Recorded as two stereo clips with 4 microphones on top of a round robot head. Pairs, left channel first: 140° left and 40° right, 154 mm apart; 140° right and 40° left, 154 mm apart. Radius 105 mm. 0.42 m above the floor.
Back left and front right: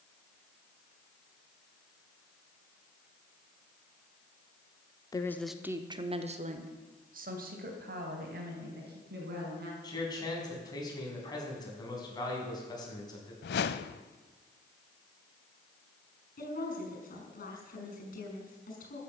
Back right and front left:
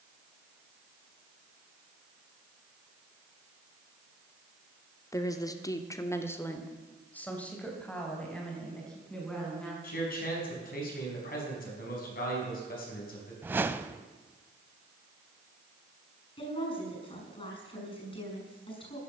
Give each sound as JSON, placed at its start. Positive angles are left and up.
{"t": 5.1, "sound": "a woman speaking", "azimuth_deg": 175, "distance_m": 1.0}
{"t": 9.8, "sound": "a man speaking", "azimuth_deg": -160, "distance_m": 5.0}
{"t": 13.4, "sound": "a whoosh", "azimuth_deg": 120, "distance_m": 0.5}
{"t": 16.4, "sound": "a woman speaking", "azimuth_deg": 170, "distance_m": 6.0}